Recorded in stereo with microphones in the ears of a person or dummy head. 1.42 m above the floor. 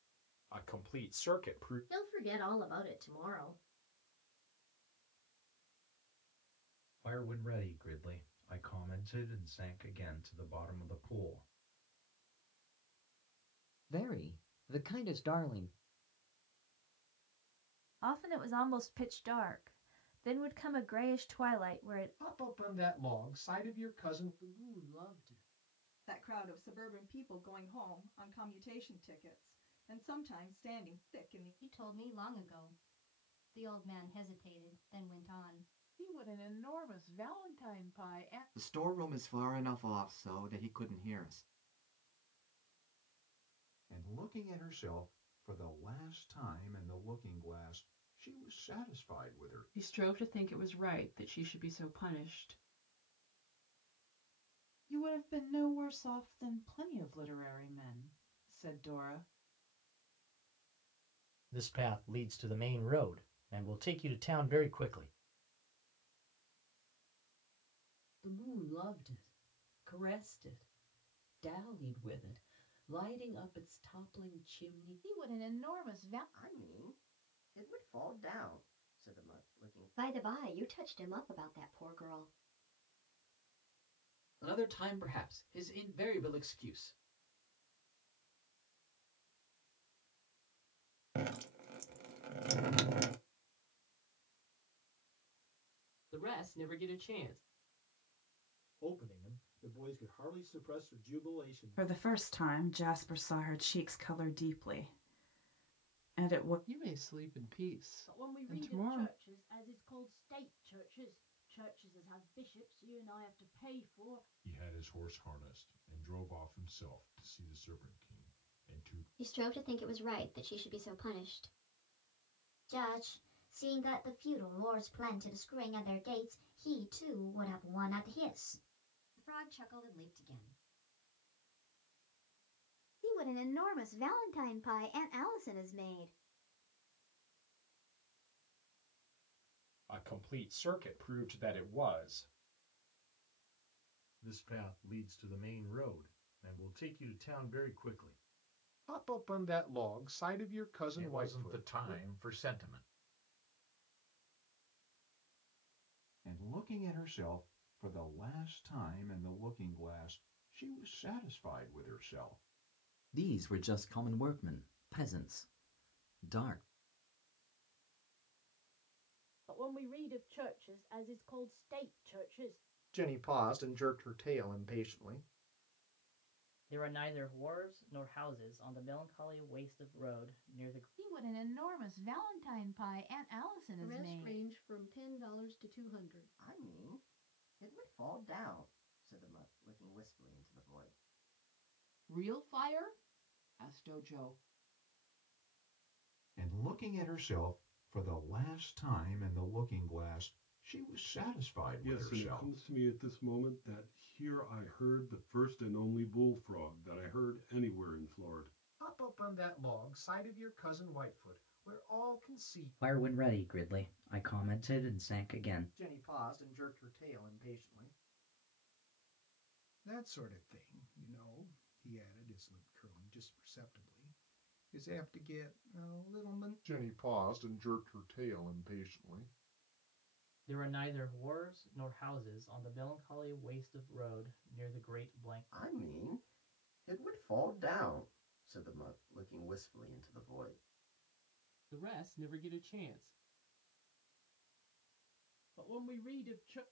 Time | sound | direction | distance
0.5 | a man speaking | 85° left | 0.9 m
1.9 | a woman speaking | 80° left | 0.9 m
7.0 | a man speaking | 40° left (ahead or behind) | 1.5 m
13.9 | a man speaking | 20° left (ahead or behind) | 0.6 m
18.0 | a woman speaking | 70° right (ahead or behind) | 0.5 m
22.2 | a man speaking | 40° left (ahead or behind) | 1.7 m
24.4 | a woman speaking | 25° right (ahead or behind) | 1.0 m
26.1 | a woman speaking | 50° left (ahead or behind) | 1.6 m
31.6 | a woman speaking | 30° left (ahead or behind) | 1.8 m
36.0 | a woman speaking | 5° left (ahead or behind) | 0.8 m
38.5 | a man speaking | 40° right (ahead or behind) | 1.0 m
43.9 | a man speaking | 20° left (ahead or behind) | 1.3 m
49.8 | a woman speaking | 60° left (ahead or behind) | 0.8 m
54.9 | a woman speaking | 40° left (ahead or behind) | 1.4 m
61.5 | a man speaking | 25° right (ahead or behind) | 0.7 m
68.2 | a woman speaking | 30° left (ahead or behind) | 1.7 m
75.0 | a woman speaking | 25° right (ahead or behind) | 0.8 m
76.3 | a man speaking | 80° left | 1.0 m
80.0 | a woman speaking | 35° right (ahead or behind) | 1.0 m
84.4 | a man speaking | 45° left (ahead or behind) | 1.5 m
91.2 | dripping | 50° right (ahead or behind) | 0.6 m
96.1 | a man speaking | 35° left (ahead or behind) | 1.5 m
98.8 | a man speaking | 40° left (ahead or behind) | 1.2 m
101.8 | a woman speaking | 60° left (ahead or behind) | 0.8 m
106.7 | a woman speaking | 40° right (ahead or behind) | 0.8 m
108.1 | a woman speaking | 50° left (ahead or behind) | 1.5 m
114.4 | a man speaking | 30° left (ahead or behind) | 1.8 m
119.2 | a woman speaking | 25° left (ahead or behind) | 1.4 m
122.7 | a woman speaking | 80° left | 1.4 m
129.2 | a woman speaking | 40° left (ahead or behind) | 1.7 m
133.0 | a woman speaking | 45° left (ahead or behind) | 0.6 m
139.9 | a man speaking | 20° right (ahead or behind) | 1.3 m
144.2 | a man speaking | 75° left (ahead or behind) | 0.8 m
148.9 | a man speaking | centre (ahead or behind) | 0.6 m
151.0 | a man speaking | 15° right (ahead or behind) | 1.2 m
156.2 | a man speaking | 10° left (ahead or behind) | 1.4 m
163.1 | a man speaking | 70° left (ahead or behind) | 0.6 m
169.5 | a woman speaking | 15° right (ahead or behind) | 0.6 m
172.9 | a man speaking | 10° right (ahead or behind) | 0.9 m
176.7 | a man speaking | 35° left (ahead or behind) | 0.7 m
181.0 | a woman speaking | 50° right (ahead or behind) | 0.7 m
183.8 | a woman speaking | 65° left (ahead or behind) | 0.8 m
186.4 | a man speaking | 80° left | 1.5 m
192.1 | a woman speaking | 45° right (ahead or behind) | 0.9 m
196.4 | a man speaking | 40° left (ahead or behind) | 1.7 m
201.8 | a man speaking | 60° left (ahead or behind) | 1.0 m
208.8 | a man speaking | 80° left | 1.3 m
212.8 | a man speaking | 55° left (ahead or behind) | 0.6 m
215.8 | a man speaking | 85° left | 1.1 m
219.8 | a man speaking | 50° left (ahead or behind) | 0.7 m
226.7 | a man speaking | 30° right (ahead or behind) | 0.8 m
230.5 | a man speaking | 25° left (ahead or behind) | 1.7 m
235.5 | a man speaking | 75° left (ahead or behind) | 1.2 m
241.7 | a man speaking | 25° right (ahead or behind) | 1.3 m
245.6 | a woman speaking | 50° left (ahead or behind) | 0.9 m